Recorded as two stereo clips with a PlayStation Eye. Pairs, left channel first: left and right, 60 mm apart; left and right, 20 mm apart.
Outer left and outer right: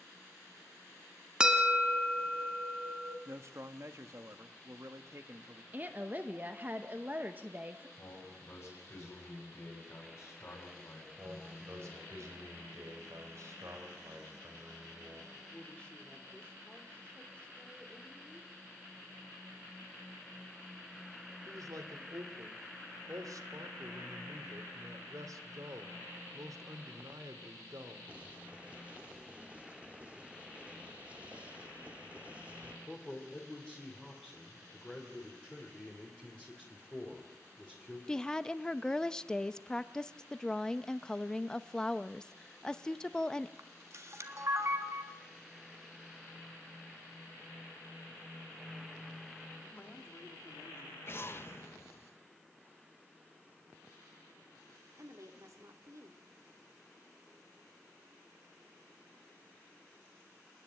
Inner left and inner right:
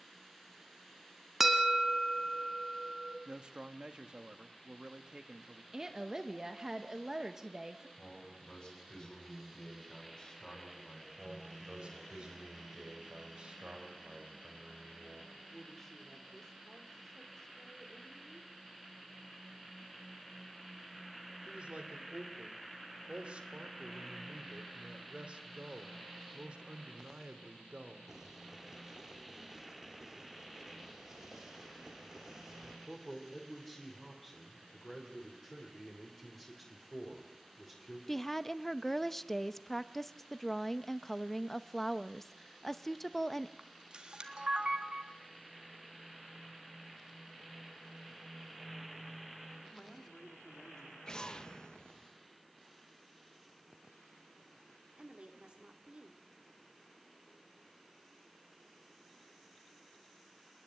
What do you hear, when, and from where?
1.4 s a bell: 15° right (ahead or behind), 1.6 m
3.2 s a man speaking: 50° right (ahead or behind), 1.0 m
5.7 s a woman speaking: 30° right (ahead or behind), 0.9 m
8.0 s a man speaking: 45° left (ahead or behind), 7 m
11.2 s a man speaking: 50° right (ahead or behind), 4.5 m
15.5 s a woman speaking: 20° left (ahead or behind), 3 m
21.4 s a man speaking: 75° right (ahead or behind), 2 m
28.1 s boiling: 20° right (ahead or behind), 2.5 m
32.9 s a man speaking: 15° left (ahead or behind), 3 m
38.1 s a woman speaking: 10° left (ahead or behind), 0.6 m
43.6 s a camera shutter: 50° right (ahead or behind), 1.6 m
49.6 s a man speaking: 40° left (ahead or behind), 1.7 m
51.1 s an explosion: 40° left (ahead or behind), 0.9 m
55.0 s a woman speaking: 60° right (ahead or behind), 2.0 m